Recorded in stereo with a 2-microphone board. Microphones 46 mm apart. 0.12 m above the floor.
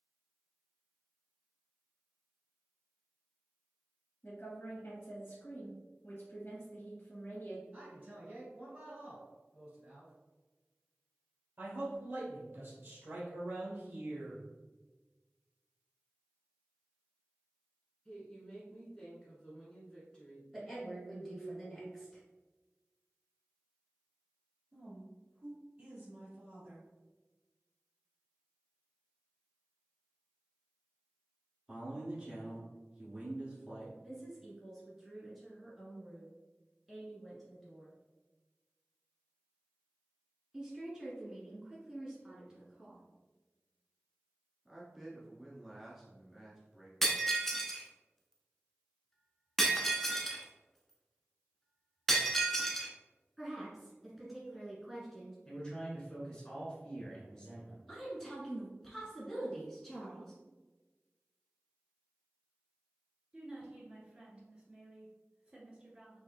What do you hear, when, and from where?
4.2 s a woman speaking: 45° left (ahead or behind), 1.4 m
7.7 s a man speaking: 35° right (ahead or behind), 1.7 m
11.6 s a man speaking: 55° right (ahead or behind), 1.9 m
18.1 s a woman speaking: 20° left (ahead or behind), 1.1 m
20.5 s a woman speaking: 5° left (ahead or behind), 1.6 m
24.7 s a woman speaking: 50° right (ahead or behind), 2.0 m
31.7 s a man speaking: 25° right (ahead or behind), 1.2 m
34.0 s a woman speaking: 5° right (ahead or behind), 1.5 m
40.5 s a woman speaking: 15° right (ahead or behind), 1.4 m
44.6 s a man speaking: 5° right (ahead or behind), 1.2 m
47.0 s breaking glass: 10° left (ahead or behind), 0.5 m
53.4 s a woman speaking: 5° right (ahead or behind), 1.5 m
55.5 s a man speaking: 20° left (ahead or behind), 1.6 m
57.9 s a woman speaking: 10° left (ahead or behind), 1.1 m
63.3 s a woman speaking: 25° right (ahead or behind), 1.3 m